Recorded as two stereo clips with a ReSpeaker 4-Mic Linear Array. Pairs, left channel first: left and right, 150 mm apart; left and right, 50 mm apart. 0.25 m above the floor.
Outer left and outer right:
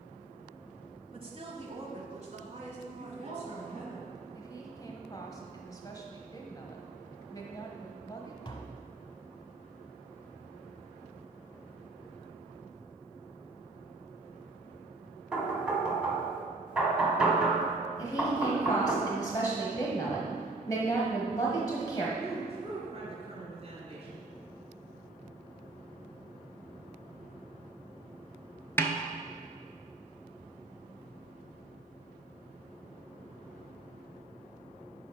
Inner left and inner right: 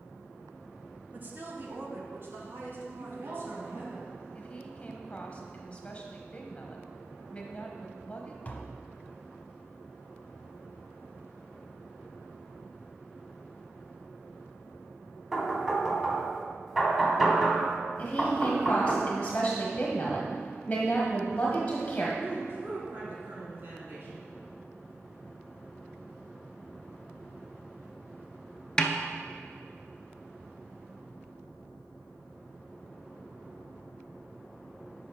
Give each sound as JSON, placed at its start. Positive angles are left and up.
{"t": 1.1, "sound": "a woman speaking", "side_deg": -40, "distance_m": 1.2}
{"t": 3.0, "sound": "a woman speaking", "side_deg": -55, "distance_m": 1.6}
{"t": 4.3, "sound": "a woman speaking", "side_deg": 25, "distance_m": 1.0}
{"t": 8.4, "sound": "tapping", "side_deg": 30, "distance_m": 0.9}
{"t": 15.3, "sound": "knocking", "side_deg": -5, "distance_m": 1.1}
{"t": 18.0, "sound": "a woman speaking", "side_deg": 25, "distance_m": 1.1}
{"t": 22.2, "sound": "a woman speaking", "side_deg": -45, "distance_m": 2.0}
{"t": 28.8, "sound": "a snare drum", "side_deg": 15, "distance_m": 0.6}